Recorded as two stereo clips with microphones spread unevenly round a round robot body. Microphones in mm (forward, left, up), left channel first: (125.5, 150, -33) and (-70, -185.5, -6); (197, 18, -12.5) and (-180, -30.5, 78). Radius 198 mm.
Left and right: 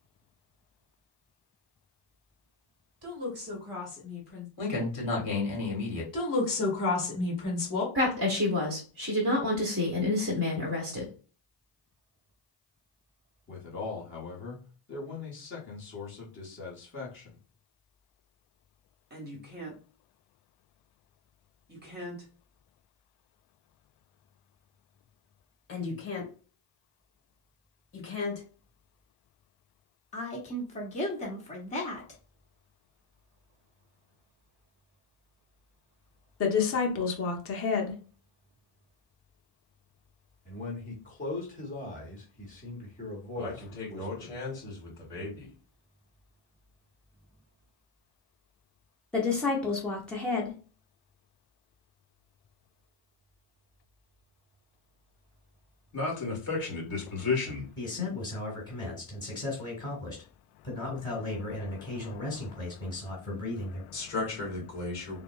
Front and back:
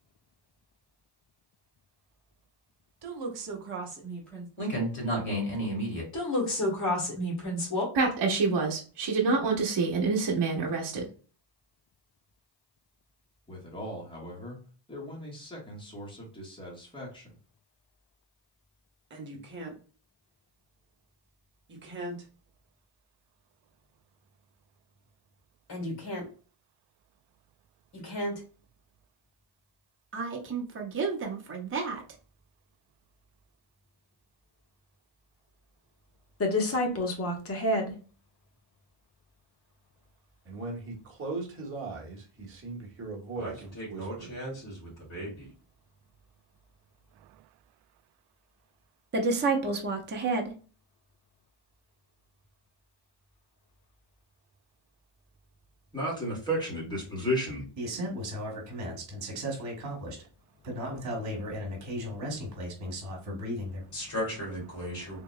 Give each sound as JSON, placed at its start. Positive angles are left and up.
{"t": 3.0, "sound": "a woman speaking", "azimuth_deg": -160, "distance_m": 1.0}
{"t": 4.6, "sound": "a man speaking", "azimuth_deg": 45, "distance_m": 1.8}
{"t": 6.1, "sound": "a woman speaking", "azimuth_deg": 35, "distance_m": 1.9}
{"t": 8.0, "sound": "a woman speaking", "azimuth_deg": -170, "distance_m": 0.8}
{"t": 13.5, "sound": "a man speaking", "azimuth_deg": 45, "distance_m": 1.0}
{"t": 19.1, "sound": "a woman speaking", "azimuth_deg": -125, "distance_m": 1.0}
{"t": 25.7, "sound": "a woman speaking", "azimuth_deg": 25, "distance_m": 2.5}
{"t": 30.1, "sound": "a woman speaking", "azimuth_deg": 125, "distance_m": 0.9}
{"t": 36.4, "sound": "a woman speaking", "azimuth_deg": 20, "distance_m": 0.8}
{"t": 40.5, "sound": "a man speaking", "azimuth_deg": 125, "distance_m": 1.1}
{"t": 43.4, "sound": "a man speaking", "azimuth_deg": 40, "distance_m": 2.0}
{"t": 49.1, "sound": "a woman speaking", "azimuth_deg": 130, "distance_m": 0.7}
{"t": 55.9, "sound": "a man speaking", "azimuth_deg": 65, "distance_m": 1.4}
{"t": 57.8, "sound": "a man speaking", "azimuth_deg": 135, "distance_m": 1.5}
{"t": 63.9, "sound": "a man speaking", "azimuth_deg": 20, "distance_m": 2.0}